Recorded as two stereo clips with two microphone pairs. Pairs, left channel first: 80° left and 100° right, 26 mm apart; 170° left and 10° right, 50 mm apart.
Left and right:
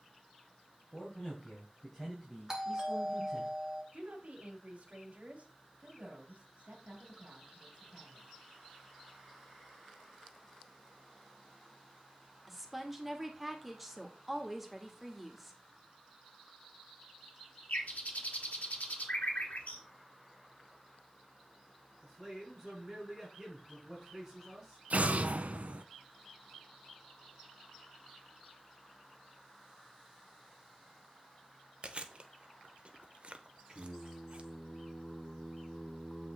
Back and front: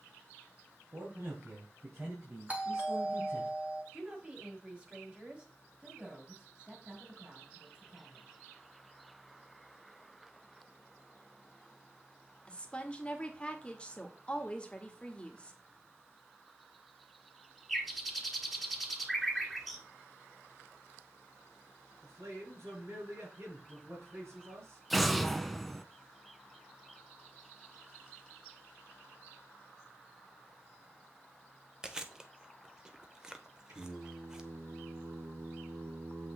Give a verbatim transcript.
Poor Pinocchio pretended to be peaceful and content. Do not be angry, strangers. Two girls stepped out of the crowd towards the carriage. A sponge in every package, so always ready for use. The flames are merely a hint of what faces us.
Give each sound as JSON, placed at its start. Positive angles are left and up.
{"t": 0.9, "sound": "a man speaking", "azimuth_deg": 20, "distance_m": 3.0}
{"t": 2.5, "sound": "a doorbell", "azimuth_deg": -50, "distance_m": 2.0}
{"t": 3.9, "sound": "a woman speaking", "azimuth_deg": -75, "distance_m": 2.5}
{"t": 5.8, "sound": "a woman speaking", "azimuth_deg": -75, "distance_m": 3.5}
{"t": 12.5, "sound": "a woman speaking", "azimuth_deg": -160, "distance_m": 1.4}
{"t": 17.7, "sound": "a bird", "azimuth_deg": 75, "distance_m": 1.7}
{"t": 22.0, "sound": "a man speaking", "azimuth_deg": 0, "distance_m": 5.0}
{"t": 24.9, "sound": "an explosion", "azimuth_deg": -100, "distance_m": 0.6}
{"t": 31.8, "sound": "chewing", "azimuth_deg": -85, "distance_m": 0.9}
{"t": 33.7, "sound": "singing", "azimuth_deg": -25, "distance_m": 3.5}